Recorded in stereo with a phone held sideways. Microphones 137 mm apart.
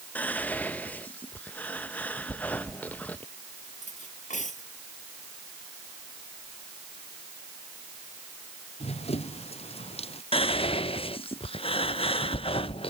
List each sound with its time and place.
0.1 s whispering: 10° left (ahead or behind)
3.8 s cutlery clinking: 65° left (ahead or behind)
8.8 s running footsteps: 50° left (ahead or behind); by 10.2 s 45° left (ahead or behind)
10.3 s whispering: 45° left (ahead or behind)